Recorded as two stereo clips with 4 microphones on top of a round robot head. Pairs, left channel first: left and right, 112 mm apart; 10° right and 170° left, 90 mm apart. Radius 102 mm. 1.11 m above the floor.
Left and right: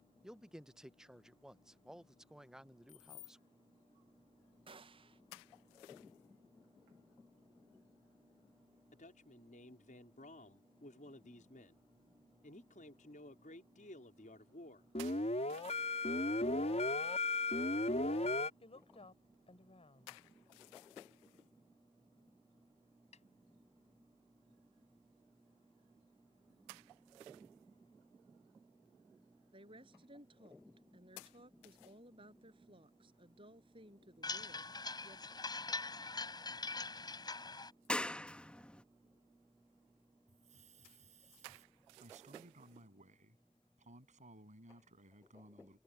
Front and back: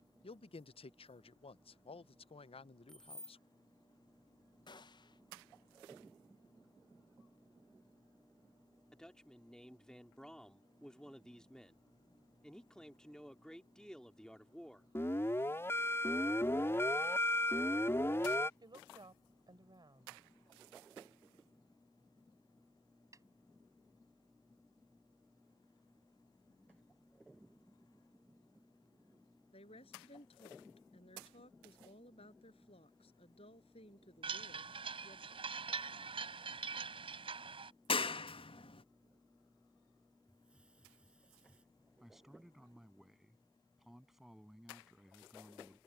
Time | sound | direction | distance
0.2 | a man speaking | 5° right | ?
2.9 | keys jangling | 75° left | ?
4.7 | a gunshot | 50° right | ?
8.9 | a man speaking | 70° left | ?
14.9 | an alarm | 55° left | ?
18.6 | a woman speaking | 125° left | ?
23.1 | a snare drum | 115° left | ?
29.5 | a woman speaking | 40° right | ?
34.2 | a chime | 145° left | ?
37.9 | a clap | 10° left | ?
40.3 | a hiss | 110° right | ?
42.0 | a man speaking | 105° right | ?